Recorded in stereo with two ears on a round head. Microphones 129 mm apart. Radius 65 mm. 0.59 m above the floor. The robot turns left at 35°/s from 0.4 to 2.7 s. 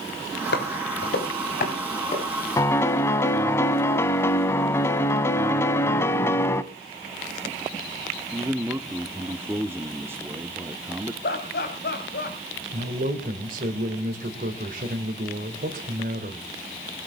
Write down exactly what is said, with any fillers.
Even mercury can be frozen in this way by a comet. Now, Logan, said little Mister Burke, shutting the door, what's the matter?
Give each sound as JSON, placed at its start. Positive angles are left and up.
{"t": 0.5, "sound": "footsteps", "side_deg": 85, "distance_m": 6.5}
{"t": 2.6, "sound": "a piano", "side_deg": 20, "distance_m": 0.9}
{"t": 8.3, "sound": "a man speaking", "side_deg": -15, "distance_m": 0.9}
{"t": 11.2, "sound": "laughter", "side_deg": 70, "distance_m": 3.0}
{"t": 12.7, "sound": "a man speaking", "side_deg": -65, "distance_m": 3.0}